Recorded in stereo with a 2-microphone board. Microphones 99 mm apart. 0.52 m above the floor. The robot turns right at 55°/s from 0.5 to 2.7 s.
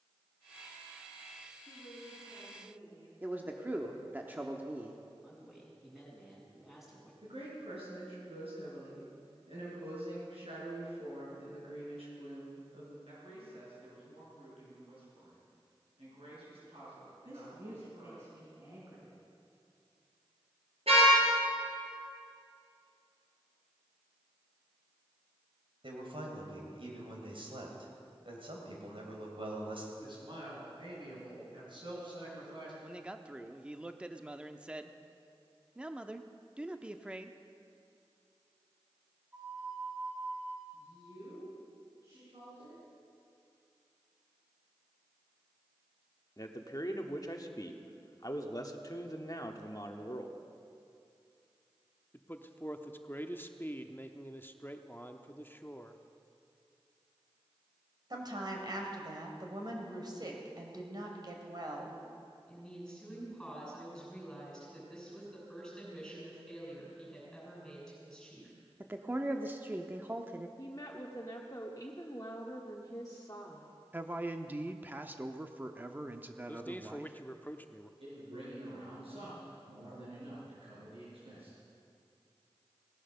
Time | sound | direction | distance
1.7 | a woman speaking | 155° left | 6.5 m
3.2 | a man speaking | 20° right (ahead or behind) | 1.0 m
5.2 | a man speaking | centre (ahead or behind) | 4 m
7.2 | a woman speaking | 70° right (ahead or behind) | 6 m
13.1 | a woman speaking | 75° right (ahead or behind) | 6.5 m
17.2 | a woman speaking | 45° right (ahead or behind) | 4.5 m
20.9 | a car horn | 85° right | 4.5 m
25.8 | a man speaking | 65° right (ahead or behind) | 3 m
30.0 | a man speaking | 55° right (ahead or behind) | 5 m
32.8 | a man speaking | 10° right (ahead or behind) | 0.6 m
39.3 | a flute | 20° right (ahead or behind) | 3 m
40.7 | a woman speaking | 80° right | 7 m
46.4 | a man speaking | 40° left (ahead or behind) | 1.0 m
52.1 | a man speaking | 20° left (ahead or behind) | 0.6 m
58.1 | a woman speaking | 45° right (ahead or behind) | 2.5 m
62.5 | a woman speaking | 5° left (ahead or behind) | 6.5 m
68.8 | a woman speaking | 20° right (ahead or behind) | 0.7 m
70.6 | a woman speaking | 35° left (ahead or behind) | 1.1 m
73.9 | a man speaking | 20° right (ahead or behind) | 0.7 m
76.5 | a man speaking | 20° left (ahead or behind) | 0.7 m
78.0 | a man speaking | 75° right (ahead or behind) | 6 m